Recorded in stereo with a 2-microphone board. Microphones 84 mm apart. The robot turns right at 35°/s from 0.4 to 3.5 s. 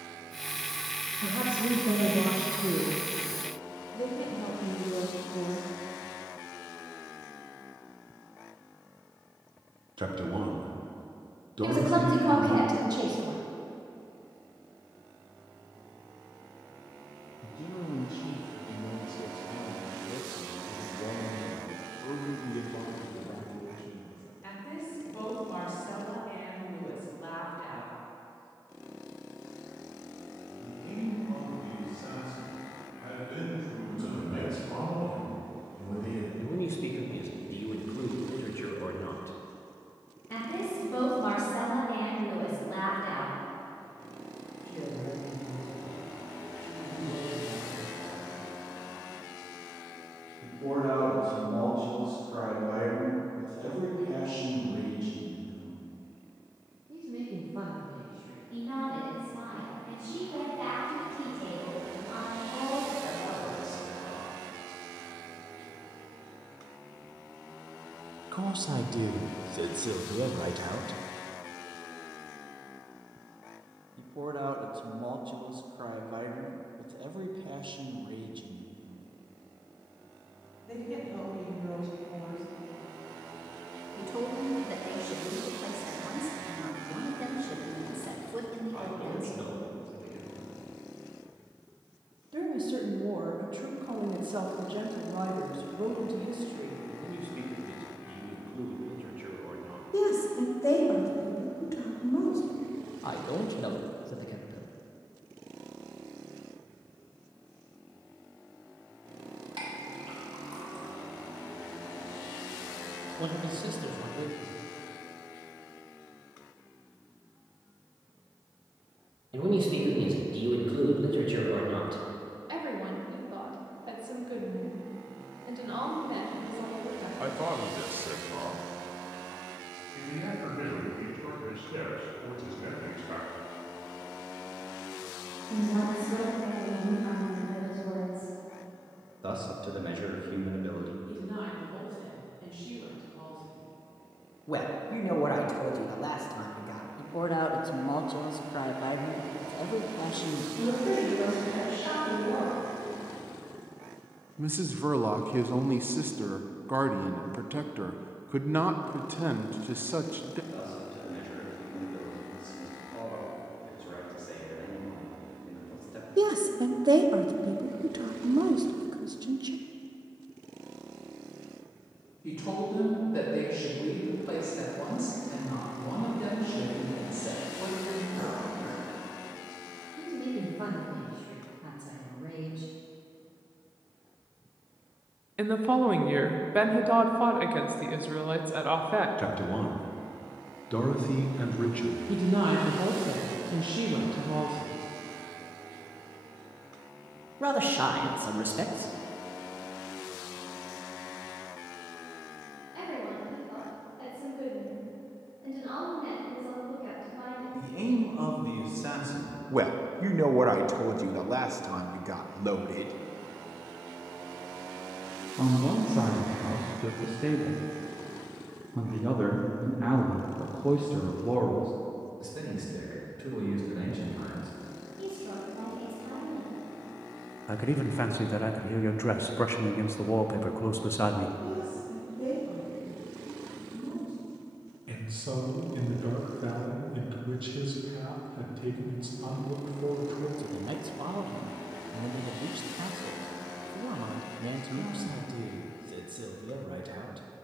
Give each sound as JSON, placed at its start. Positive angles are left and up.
{"t": 1.2, "sound": "a woman speaking", "azimuth_deg": -95, "distance_m": 1.0}
{"t": 3.9, "sound": "a woman speaking", "side_deg": 80, "distance_m": 1.0}
{"t": 10.0, "sound": "a man speaking", "side_deg": -70, "distance_m": 1.1}
{"t": 11.6, "sound": "a woman speaking", "side_deg": -55, "distance_m": 1.3}
{"t": 17.4, "sound": "a man speaking", "side_deg": 60, "distance_m": 0.7}
{"t": 24.4, "sound": "a woman speaking", "side_deg": 25, "distance_m": 3.0}
{"t": 30.6, "sound": "a man speaking", "side_deg": -70, "distance_m": 3.0}
{"t": 34.0, "sound": "a man speaking", "side_deg": 10, "distance_m": 3.0}
{"t": 36.4, "sound": "a man speaking", "side_deg": 30, "distance_m": 1.2}
{"t": 40.3, "sound": "a woman speaking", "side_deg": 25, "distance_m": 2.0}
{"t": 44.6, "sound": "a man speaking", "side_deg": 25, "distance_m": 1.9}
{"t": 50.4, "sound": "a man speaking", "side_deg": -75, "distance_m": 3.0}
{"t": 56.9, "sound": "a woman speaking", "side_deg": -50, "distance_m": 1.3}
{"t": 58.5, "sound": "a woman speaking", "side_deg": -20, "distance_m": 3.5}
{"t": 63.0, "sound": "a man speaking", "side_deg": 55, "distance_m": 2.5}
{"t": 68.3, "sound": "a man speaking", "side_deg": -65, "distance_m": 0.5}
{"t": 74.0, "sound": "a man speaking", "side_deg": -75, "distance_m": 0.7}
{"t": 80.6, "sound": "a woman speaking", "side_deg": 0, "distance_m": 3.5}
{"t": 84.0, "sound": "a woman speaking", "side_deg": -30, "distance_m": 1.7}
{"t": 88.7, "sound": "a man speaking", "side_deg": -10, "distance_m": 3.0}
{"t": 92.3, "sound": "a woman speaking", "side_deg": -65, "distance_m": 1.2}
{"t": 96.9, "sound": "a man speaking", "side_deg": -20, "distance_m": 1.4}
{"t": 99.9, "sound": "a woman speaking", "side_deg": 35, "distance_m": 1.5}
{"t": 103.0, "sound": "a man speaking", "side_deg": 50, "distance_m": 0.7}
{"t": 109.6, "sound": "a clink", "side_deg": -80, "distance_m": 2.0}
{"t": 113.2, "sound": "a man speaking", "side_deg": -70, "distance_m": 1.0}
{"t": 119.3, "sound": "a man speaking", "side_deg": -70, "distance_m": 1.9}
{"t": 122.5, "sound": "a woman speaking", "side_deg": -60, "distance_m": 1.3}
{"t": 127.2, "sound": "a man speaking", "side_deg": -25, "distance_m": 0.7}
{"t": 129.9, "sound": "a man speaking", "side_deg": -65, "distance_m": 1.5}
{"t": 135.5, "sound": "a woman speaking", "side_deg": 20, "distance_m": 3.0}
{"t": 139.2, "sound": "a man speaking", "side_deg": -70, "distance_m": 1.3}
{"t": 141.1, "sound": "a woman speaking", "side_deg": -70, "distance_m": 2.5}
{"t": 144.5, "sound": "a man speaking", "side_deg": 45, "distance_m": 0.9}
{"t": 147.0, "sound": "a man speaking", "side_deg": 60, "distance_m": 0.7}
{"t": 150.6, "sound": "a woman speaking", "side_deg": 25, "distance_m": 3.0}
{"t": 154.4, "sound": "a man speaking", "side_deg": -25, "distance_m": 0.5}
{"t": 160.5, "sound": "a man speaking", "side_deg": 15, "distance_m": 3.0}
{"t": 166.2, "sound": "a woman speaking", "side_deg": -55, "distance_m": 0.6}
{"t": 172.2, "sound": "a woman speaking", "side_deg": 25, "distance_m": 2.0}
{"t": 178.1, "sound": "a cough", "side_deg": 20, "distance_m": 3.5}
{"t": 180.0, "sound": "a woman speaking", "side_deg": -55, "distance_m": 1.4}
{"t": 185.4, "sound": "a woman speaking", "side_deg": -20, "distance_m": 0.6}
{"t": 189.2, "sound": "a man speaking", "side_deg": 15, "distance_m": 0.9}
{"t": 192.1, "sound": "a woman speaking", "side_deg": -70, "distance_m": 0.8}
{"t": 197.4, "sound": "a man speaking", "side_deg": -20, "distance_m": 0.8}
{"t": 202.7, "sound": "a woman speaking", "side_deg": -65, "distance_m": 3.0}
{"t": 207.5, "sound": "a man speaking", "side_deg": -30, "distance_m": 1.4}
{"t": 209.5, "sound": "a man speaking", "side_deg": -40, "distance_m": 0.6}
{"t": 215.4, "sound": "a man speaking", "side_deg": -15, "distance_m": 0.7}
{"t": 222.2, "sound": "a man speaking", "side_deg": -65, "distance_m": 1.9}
{"t": 225.0, "sound": "a woman speaking", "side_deg": -85, "distance_m": 1.4}
{"t": 227.5, "sound": "a man speaking", "side_deg": 30, "distance_m": 0.6}
{"t": 231.4, "sound": "a woman speaking", "side_deg": -20, "distance_m": 2.5}
{"t": 234.9, "sound": "a man speaking", "side_deg": -85, "distance_m": 1.1}
{"t": 240.4, "sound": "a man speaking", "side_deg": -70, "distance_m": 0.5}
{"t": 244.7, "sound": "a man speaking", "side_deg": -75, "distance_m": 0.8}